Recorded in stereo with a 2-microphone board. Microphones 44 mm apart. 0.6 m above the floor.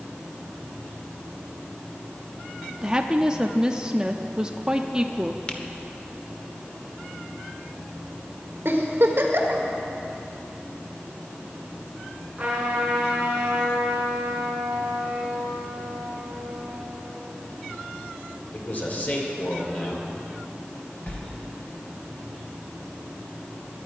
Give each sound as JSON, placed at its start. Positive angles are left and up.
{"t": 2.8, "sound": "a woman speaking", "side_deg": -20, "distance_m": 0.6}
{"t": 5.5, "sound": "a finger snap", "side_deg": 25, "distance_m": 1.1}
{"t": 8.7, "sound": "a giggle", "side_deg": -65, "distance_m": 1.6}
{"t": 12.4, "sound": "a trumpet", "side_deg": -15, "distance_m": 5.5}
{"t": 18.5, "sound": "a man speaking", "side_deg": 40, "distance_m": 2.5}
{"t": 21.1, "sound": "a sliding door", "side_deg": 40, "distance_m": 2.5}